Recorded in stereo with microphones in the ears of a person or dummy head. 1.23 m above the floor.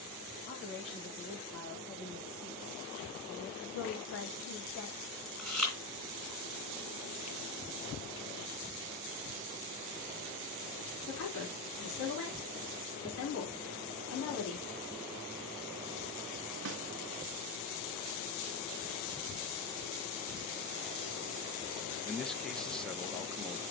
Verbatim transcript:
operations of the Empire had been ceased, and their control of France was established. The cover, the silhouette, the symbol, a melody. In this case, is settled, I'll come over.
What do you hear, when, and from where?
0.5 s a woman speaking: 25° left (ahead or behind), 1.9 m
3.6 s a woman speaking: 65° left (ahead or behind), 1.1 m
5.4 s chewing: 5° left (ahead or behind), 3.5 m
11.1 s a woman speaking: 85° left, 3 m
16.6 s a snare drum: 65° right (ahead or behind), 0.8 m
22.1 s a man speaking: 5° left (ahead or behind), 1.1 m